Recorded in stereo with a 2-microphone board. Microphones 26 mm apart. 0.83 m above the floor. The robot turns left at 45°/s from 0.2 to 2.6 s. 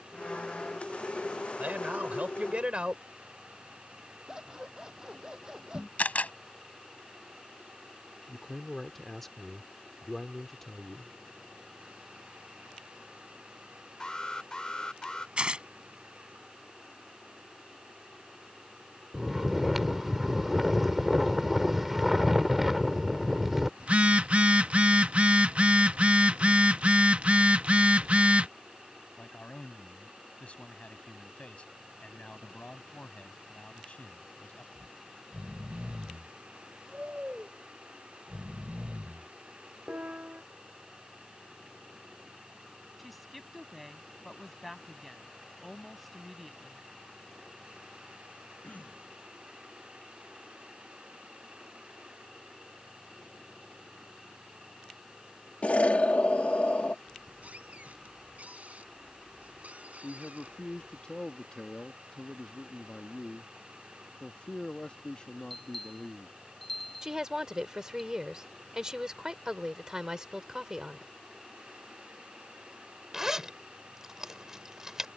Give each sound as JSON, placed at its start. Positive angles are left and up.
{"t": 1.6, "sound": "a man speaking", "azimuth_deg": -85}
{"t": 4.3, "sound": "scissors", "side_deg": -30}
{"t": 6.0, "sound": "a camera shutter", "side_deg": 75}
{"t": 8.3, "sound": "a man speaking", "side_deg": 10}
{"t": 14.0, "sound": "an alarm", "side_deg": 30}
{"t": 15.4, "sound": "tearing paper", "side_deg": -45}
{"t": 19.1, "sound": "snoring", "side_deg": -10}
{"t": 23.8, "sound": "a phone buzzing", "side_deg": -50}
{"t": 29.2, "sound": "a man speaking", "side_deg": 55}
{"t": 34.8, "sound": "snoring", "side_deg": -55}
{"t": 39.9, "sound": "a piano", "side_deg": -60}
{"t": 43.0, "sound": "a woman speaking", "side_deg": 0}
{"t": 48.6, "sound": "throat clearing", "side_deg": 80}
{"t": 55.6, "sound": "an explosion", "side_deg": 65}
{"t": 57.0, "sound": "a squeak", "side_deg": -75}
{"t": 60.0, "sound": "a man speaking", "side_deg": 45}
{"t": 65.5, "sound": "a bell", "side_deg": 5}
{"t": 67.0, "sound": "a woman speaking", "side_deg": -30}
{"t": 73.1, "sound": "a zipper", "side_deg": -20}